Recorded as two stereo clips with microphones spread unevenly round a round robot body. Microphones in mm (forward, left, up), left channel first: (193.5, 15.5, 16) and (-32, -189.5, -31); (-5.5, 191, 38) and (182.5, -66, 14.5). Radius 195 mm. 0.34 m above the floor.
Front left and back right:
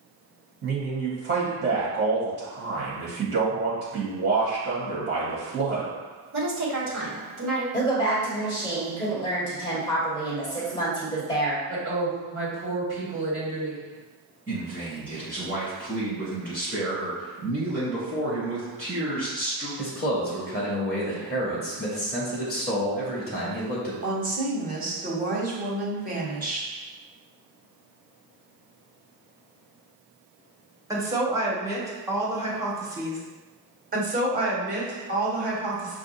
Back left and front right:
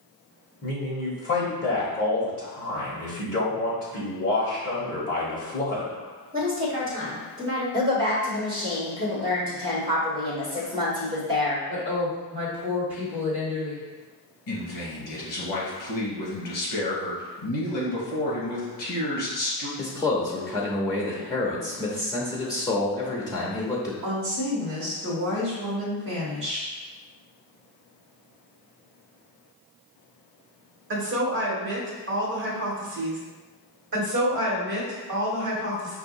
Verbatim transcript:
meaning you fight back all the time if you don't want to be washed under by the flood. Let us take our time. He'll go back to the machine. He couldn't learn to tend properly in the six months he was there. But oh, my poor people at Enderley. In vain did his wife plead with him to spare her, kneeling before him with tears streaming. His clothes were cut in a way that harrowed Smith's sensitive soul every time he looked at them. On saying this, the wise woman vanished. And so I admit all the hypotheses. And so I admit all the hypotheses.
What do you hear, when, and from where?
0.6 s a man speaking: 175° right, 1.3 m
6.3 s a woman speaking: 125° right, 1.7 m
7.7 s a woman speaking: 35° right, 1.4 m
11.7 s a woman speaking: 115° right, 1.8 m
14.5 s a man speaking: 145° left, 1.9 m
19.8 s a man speaking: 55° left, 0.9 m
24.0 s a woman speaking: 85° right, 1.4 m
30.9 s a woman speaking: 75° right, 1.0 m
33.9 s a woman speaking: 95° right, 1.7 m